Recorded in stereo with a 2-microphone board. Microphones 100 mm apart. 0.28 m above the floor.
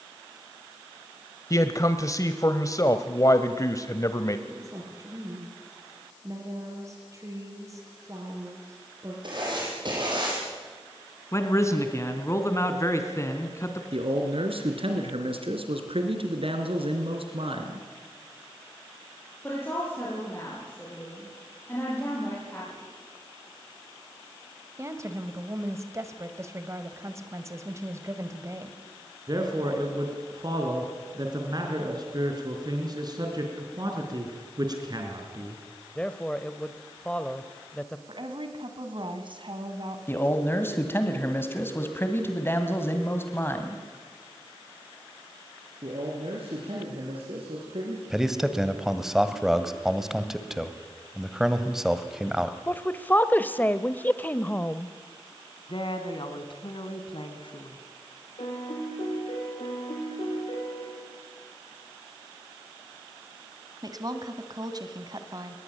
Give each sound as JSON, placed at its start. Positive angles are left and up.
{"t": 1.5, "sound": "a man speaking", "side_deg": 35, "distance_m": 1.1}
{"t": 4.5, "sound": "a woman speaking", "side_deg": -30, "distance_m": 6.5}
{"t": 9.2, "sound": "writing", "side_deg": -50, "distance_m": 8.0}
{"t": 11.3, "sound": "a man speaking", "side_deg": 30, "distance_m": 2.5}
{"t": 13.9, "sound": "a man speaking", "side_deg": -65, "distance_m": 3.5}
{"t": 19.4, "sound": "a woman speaking", "side_deg": 20, "distance_m": 9.5}
{"t": 24.8, "sound": "a woman speaking", "side_deg": -30, "distance_m": 1.8}
{"t": 29.3, "sound": "a man speaking", "side_deg": -40, "distance_m": 4.0}
{"t": 36.0, "sound": "a man speaking", "side_deg": 10, "distance_m": 1.0}
{"t": 38.1, "sound": "a woman speaking", "side_deg": -55, "distance_m": 3.0}
{"t": 40.1, "sound": "a man speaking", "side_deg": 25, "distance_m": 2.0}
{"t": 45.8, "sound": "a man speaking", "side_deg": -70, "distance_m": 5.5}
{"t": 48.1, "sound": "a man speaking", "side_deg": -5, "distance_m": 1.6}
{"t": 52.7, "sound": "a woman speaking", "side_deg": 20, "distance_m": 0.9}
{"t": 55.7, "sound": "a woman speaking", "side_deg": 55, "distance_m": 3.0}
{"t": 58.4, "sound": "a piano", "side_deg": 80, "distance_m": 7.5}
{"t": 63.8, "sound": "a woman speaking", "side_deg": -40, "distance_m": 2.0}